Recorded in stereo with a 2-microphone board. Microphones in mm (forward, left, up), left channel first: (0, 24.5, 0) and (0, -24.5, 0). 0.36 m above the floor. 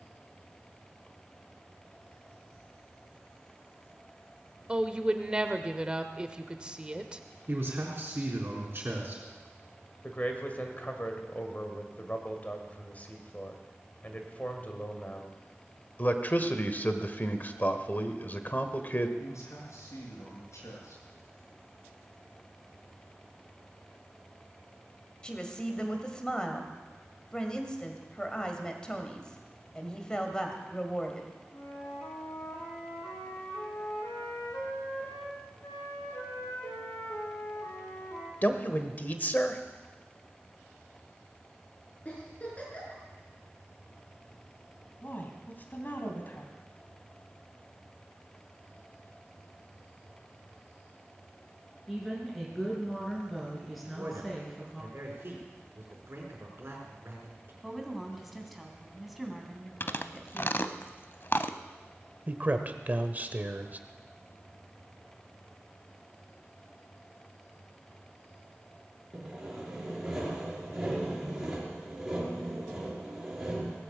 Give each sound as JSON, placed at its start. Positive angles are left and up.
{"t": 4.7, "sound": "a woman speaking", "side_deg": -20, "distance_m": 1.0}
{"t": 7.5, "sound": "a man speaking", "side_deg": -40, "distance_m": 3.5}
{"t": 10.0, "sound": "a man speaking", "side_deg": 30, "distance_m": 2.0}
{"t": 16.0, "sound": "a man speaking", "side_deg": 35, "distance_m": 1.2}
{"t": 19.2, "sound": "a man speaking", "side_deg": 75, "distance_m": 6.5}
{"t": 25.2, "sound": "a woman speaking", "side_deg": 15, "distance_m": 2.0}
{"t": 31.5, "sound": "a flute", "side_deg": 85, "distance_m": 7.0}
{"t": 38.4, "sound": "a man speaking", "side_deg": 35, "distance_m": 1.3}
{"t": 42.0, "sound": "a giggle", "side_deg": 30, "distance_m": 6.0}
{"t": 45.0, "sound": "a woman speaking", "side_deg": 40, "distance_m": 2.5}
{"t": 51.9, "sound": "a woman speaking", "side_deg": 0, "distance_m": 5.5}
{"t": 53.8, "sound": "a man speaking", "side_deg": -50, "distance_m": 5.0}
{"t": 57.6, "sound": "a woman speaking", "side_deg": -5, "distance_m": 2.5}
{"t": 59.8, "sound": "chewing", "side_deg": 45, "distance_m": 0.7}
{"t": 62.3, "sound": "a man speaking", "side_deg": -35, "distance_m": 1.1}
{"t": 69.1, "sound": "sawing", "side_deg": -10, "distance_m": 5.5}